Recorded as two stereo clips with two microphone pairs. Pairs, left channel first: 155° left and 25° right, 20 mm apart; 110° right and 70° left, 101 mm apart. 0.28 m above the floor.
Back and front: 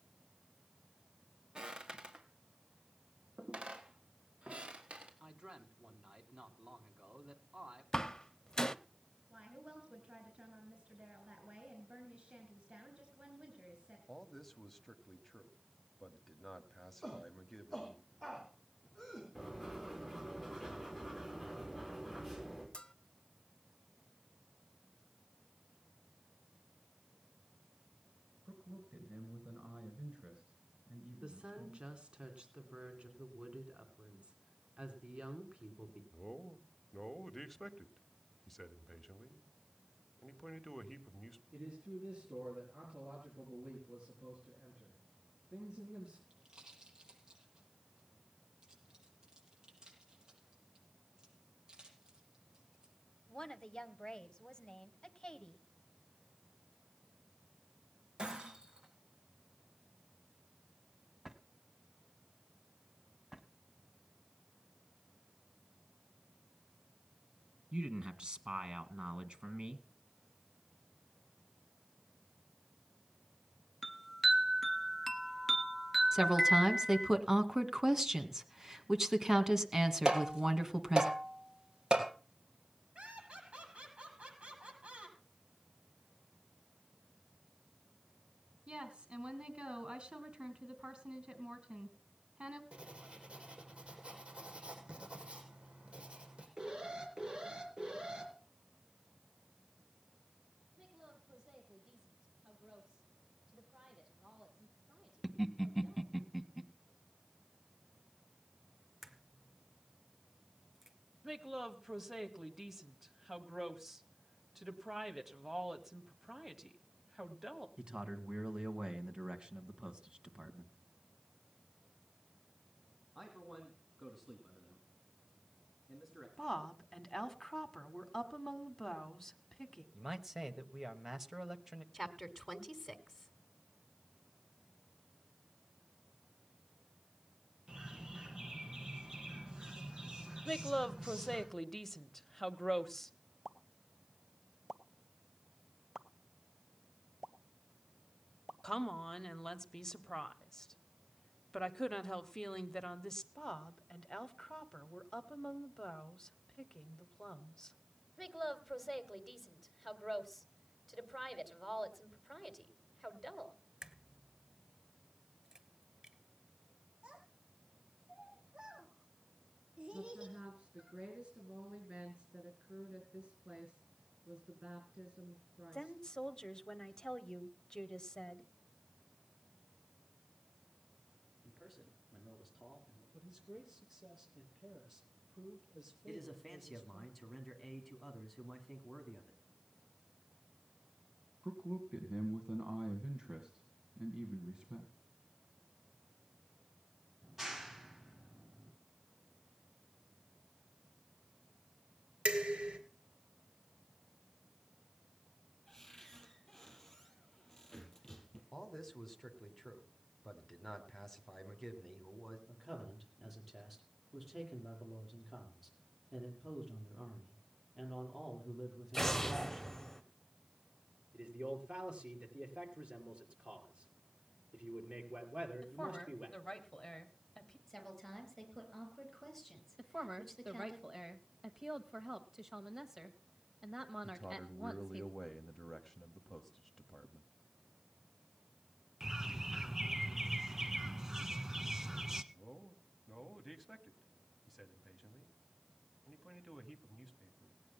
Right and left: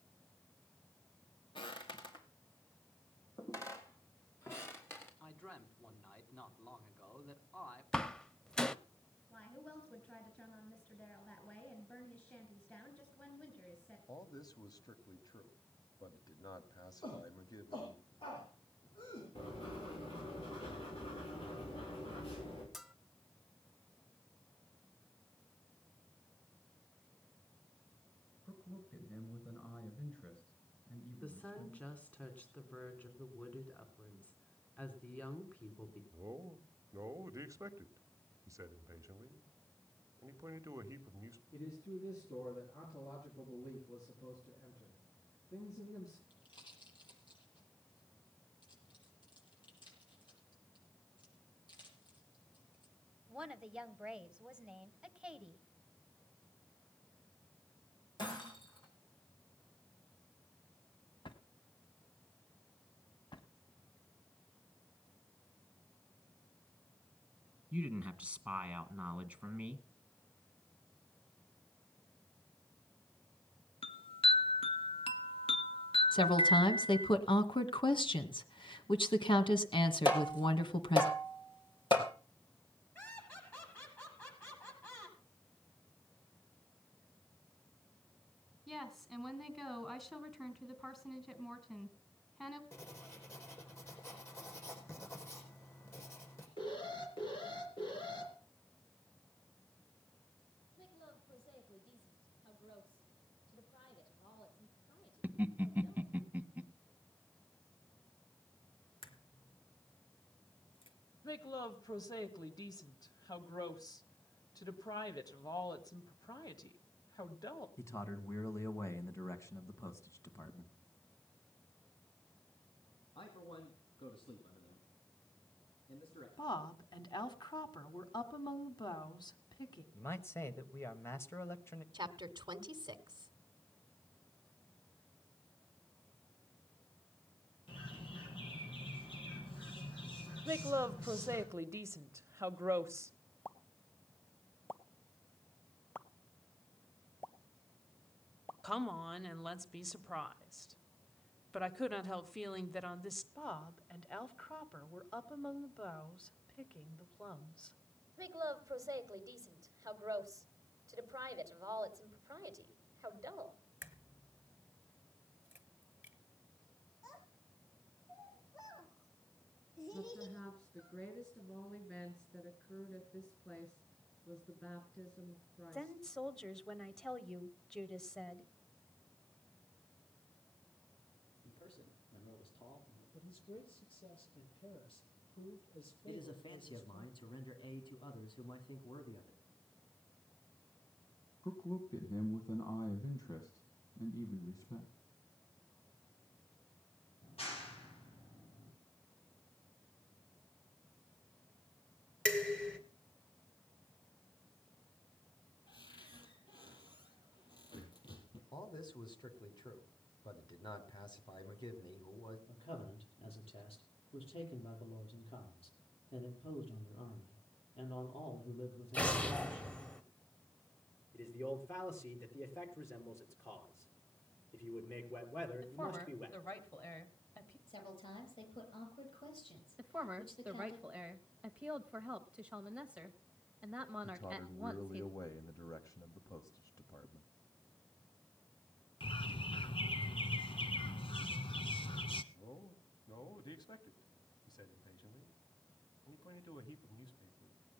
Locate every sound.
1.6 s footsteps: 75° right, 2.5 m; by 5.1 s 40° right, 4 m
5.2 s a man speaking: 35° right, 2.5 m
7.9 s a door slam: 175° left, 0.7 m
9.3 s a woman speaking: 35° right, 4 m
14.1 s a man speaking: 130° right, 1.4 m
17.0 s a shout: 130° right, 4 m
19.4 s writing: 115° right, 10 m
22.7 s a bell: 155° left, 0.9 m
28.4 s a man speaking: 30° right, 3.5 m
31.2 s a woman speaking: 35° right, 3 m
36.1 s a man speaking: 75° left, 1.2 m
41.5 s a man speaking: 60° right, 5.5 m
46.3 s a pop: 75° right, 7.5 m
53.3 s a woman speaking: 145° left, 1.2 m
58.2 s breaking glass: 70° right, 6 m
61.2 s a drawer: 100° right, 1.4 m
67.7 s a man speaking: 5° right, 2 m
73.8 s a chime: 120° right, 1.2 m
76.1 s a woman speaking: 90° right, 2 m
80.0 s tapping: 75° right, 4 m
83.0 s laughter: 45° right, 7 m
88.7 s a woman speaking: 20° right, 3 m
92.7 s writing: 45° right, 5.5 m
96.6 s an alarm: 80° right, 5 m
100.8 s a woman speaking: 80° right, 8.5 m
105.2 s laughter: 45° left, 0.9 m
109.0 s a crack: 110° right, 2 m
111.2 s a woman speaking: 95° right, 2.0 m
117.8 s a man speaking: 55° right, 2.5 m
123.2 s a man speaking: 110° right, 2.5 m
126.4 s a woman speaking: 140° right, 1.9 m
129.9 s a man speaking: 80° right, 1.4 m
131.9 s a woman speaking: 60° left, 1.5 m
137.7 s a bird: 80° right, 8 m
140.4 s a woman speaking: 85° left, 1.0 m
143.4 s a pop: 50° right, 0.8 m
148.6 s a woman speaking: 165° left, 0.9 m
153.3 s a woman speaking: straight behind, 1.2 m
158.2 s a woman speaking: 55° left, 1.8 m
163.8 s a crack: 5° left, 1.8 m
167.0 s a child speaking: 60° right, 7 m
169.9 s a woman speaking: 35° right, 5.5 m
175.7 s a woman speaking: 175° left, 1.3 m
181.4 s a man speaking: 115° right, 6 m
183.1 s a man speaking: 90° right, 6 m
186.1 s a man speaking: 125° right, 2.5 m
191.4 s a man speaking: 70° right, 2.5 m
197.2 s a clap: 105° right, 9.5 m
202.2 s dishes clattering: 30° right, 2.5 m
205.7 s a cupboard door: 150° right, 4 m
208.5 s a man speaking: 135° right, 2.5 m
212.5 s a man speaking: 115° right, 7 m
218.9 s an explosion: 160° right, 1.3 m
221.1 s a man speaking: 45° right, 4.5 m
225.6 s a woman speaking: 155° right, 1.9 m
227.7 s a woman speaking: 130° right, 6 m
229.8 s a woman speaking: 5° left, 1.1 m
234.0 s a man speaking: 125° right, 1.2 m
239.0 s a bird: 90° right, 1.2 m
242.3 s a man speaking: 115° right, 1.9 m